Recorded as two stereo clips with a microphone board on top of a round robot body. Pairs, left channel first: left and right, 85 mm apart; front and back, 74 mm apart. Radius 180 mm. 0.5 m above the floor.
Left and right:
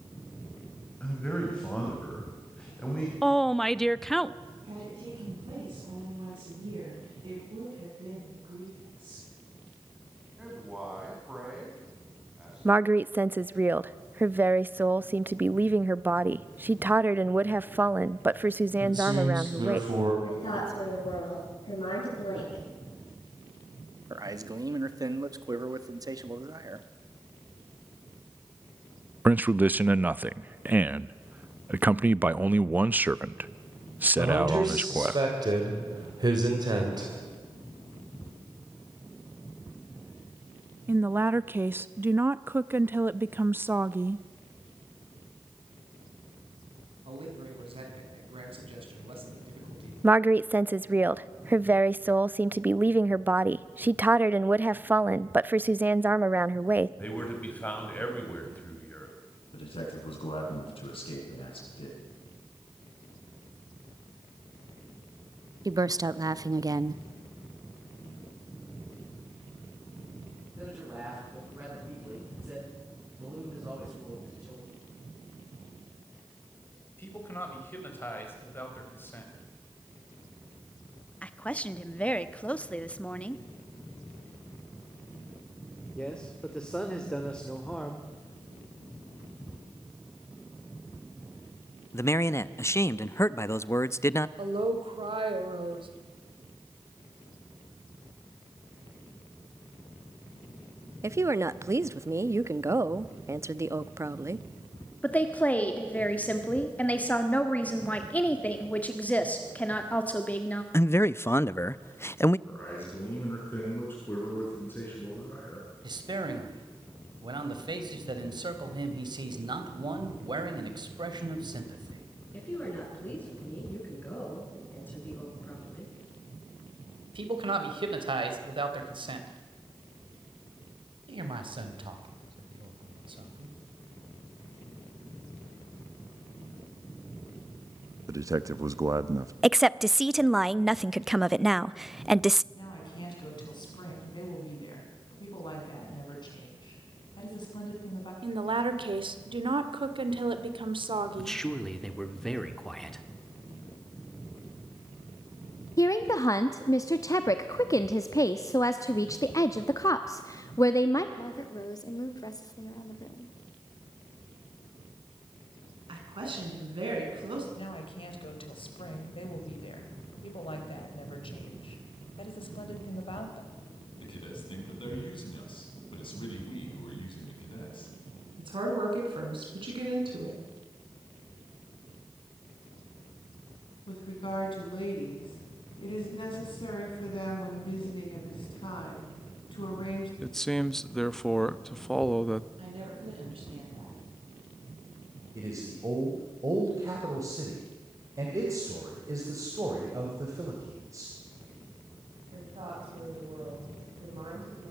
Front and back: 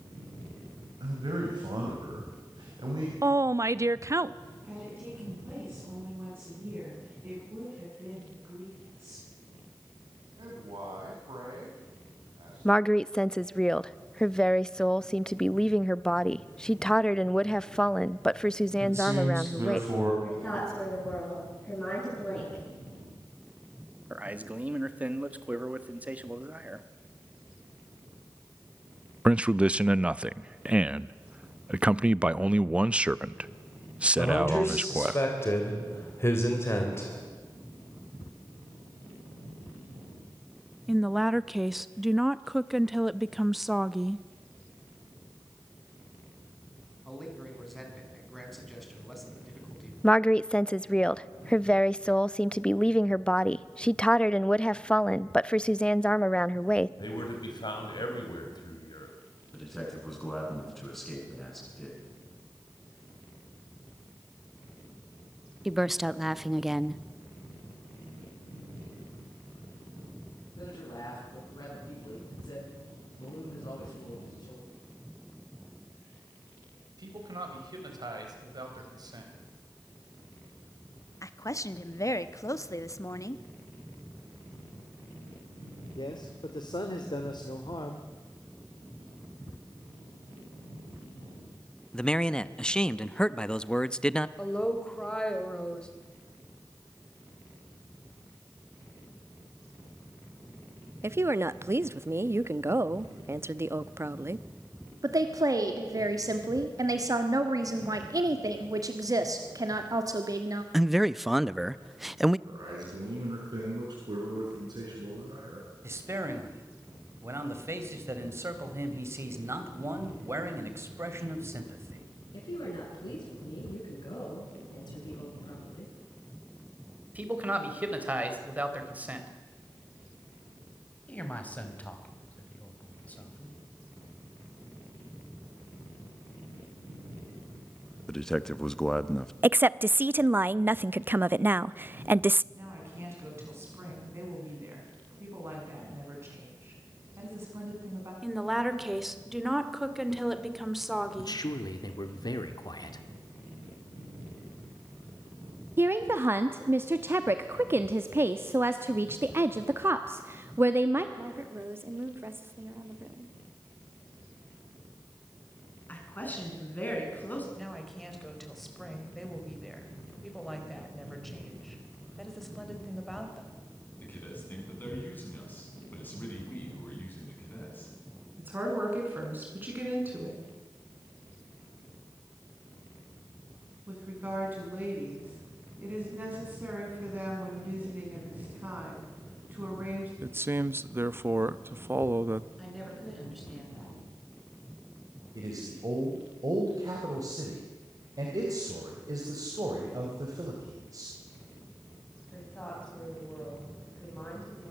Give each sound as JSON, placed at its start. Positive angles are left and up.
{"t": 1.0, "sound": "a man speaking", "azimuth_deg": 165, "distance_m": 5.0}
{"t": 3.2, "sound": "a woman speaking", "azimuth_deg": 175, "distance_m": 0.9}
{"t": 4.6, "sound": "a woman speaking", "azimuth_deg": -120, "distance_m": 9.5}
{"t": 10.4, "sound": "a man speaking", "azimuth_deg": -170, "distance_m": 5.5}
{"t": 12.7, "sound": "a woman speaking", "azimuth_deg": -65, "distance_m": 0.6}
{"t": 18.8, "sound": "a man speaking", "azimuth_deg": -125, "distance_m": 5.5}
{"t": 20.2, "sound": "a woman speaking", "azimuth_deg": 80, "distance_m": 10.0}
{"t": 24.1, "sound": "a man speaking", "azimuth_deg": -115, "distance_m": 1.8}
{"t": 29.2, "sound": "a man speaking", "azimuth_deg": -130, "distance_m": 0.7}
{"t": 34.2, "sound": "a man speaking", "azimuth_deg": -55, "distance_m": 3.5}
{"t": 40.9, "sound": "a woman speaking", "azimuth_deg": -95, "distance_m": 0.7}
{"t": 47.0, "sound": "a man speaking", "azimuth_deg": -90, "distance_m": 5.5}
{"t": 50.0, "sound": "a woman speaking", "azimuth_deg": -55, "distance_m": 0.7}
{"t": 57.0, "sound": "a man speaking", "azimuth_deg": 15, "distance_m": 3.5}
{"t": 59.5, "sound": "a man speaking", "azimuth_deg": 85, "distance_m": 9.0}
{"t": 65.7, "sound": "a woman speaking", "azimuth_deg": -95, "distance_m": 1.0}
{"t": 70.6, "sound": "a man speaking", "azimuth_deg": -30, "distance_m": 7.0}
{"t": 77.0, "sound": "a man speaking", "azimuth_deg": 155, "distance_m": 4.5}
{"t": 81.2, "sound": "a woman speaking", "azimuth_deg": 20, "distance_m": 1.4}
{"t": 86.0, "sound": "a man speaking", "azimuth_deg": 10, "distance_m": 2.0}
{"t": 91.9, "sound": "a man speaking", "azimuth_deg": 70, "distance_m": 0.9}
{"t": 94.4, "sound": "a woman speaking", "azimuth_deg": -80, "distance_m": 3.5}
{"t": 101.0, "sound": "a woman speaking", "azimuth_deg": -135, "distance_m": 1.0}
{"t": 105.0, "sound": "a woman speaking", "azimuth_deg": 160, "distance_m": 1.9}
{"t": 110.7, "sound": "a man speaking", "azimuth_deg": 95, "distance_m": 0.7}
{"t": 112.5, "sound": "a man speaking", "azimuth_deg": 155, "distance_m": 6.5}
{"t": 115.8, "sound": "a man speaking", "azimuth_deg": -125, "distance_m": 3.0}
{"t": 122.3, "sound": "a woman speaking", "azimuth_deg": 20, "distance_m": 8.5}
{"t": 127.1, "sound": "a man speaking", "azimuth_deg": -110, "distance_m": 3.5}
{"t": 131.1, "sound": "a man speaking", "azimuth_deg": -70, "distance_m": 4.0}
{"t": 138.1, "sound": "a man speaking", "azimuth_deg": -80, "distance_m": 0.9}
{"t": 139.4, "sound": "a woman speaking", "azimuth_deg": -175, "distance_m": 0.7}
{"t": 142.5, "sound": "a woman speaking", "azimuth_deg": 125, "distance_m": 7.5}
{"t": 148.2, "sound": "a woman speaking", "azimuth_deg": -95, "distance_m": 2.5}
{"t": 151.2, "sound": "a man speaking", "azimuth_deg": 5, "distance_m": 2.0}
{"t": 155.8, "sound": "a woman speaking", "azimuth_deg": 130, "distance_m": 1.1}
{"t": 161.2, "sound": "a woman speaking", "azimuth_deg": 125, "distance_m": 2.5}
{"t": 165.9, "sound": "a woman speaking", "azimuth_deg": -65, "distance_m": 6.5}
{"t": 167.6, "sound": "a woman speaking", "azimuth_deg": 90, "distance_m": 4.5}
{"t": 174.0, "sound": "a man speaking", "azimuth_deg": 65, "distance_m": 7.5}
{"t": 178.4, "sound": "a woman speaking", "azimuth_deg": -115, "distance_m": 8.0}
{"t": 183.9, "sound": "a woman speaking", "azimuth_deg": 115, "distance_m": 8.0}
{"t": 190.2, "sound": "a man speaking", "azimuth_deg": 170, "distance_m": 1.0}
{"t": 192.6, "sound": "a woman speaking", "azimuth_deg": -90, "distance_m": 8.5}
{"t": 195.3, "sound": "a man speaking", "azimuth_deg": -145, "distance_m": 4.0}
{"t": 202.3, "sound": "a woman speaking", "azimuth_deg": -75, "distance_m": 5.5}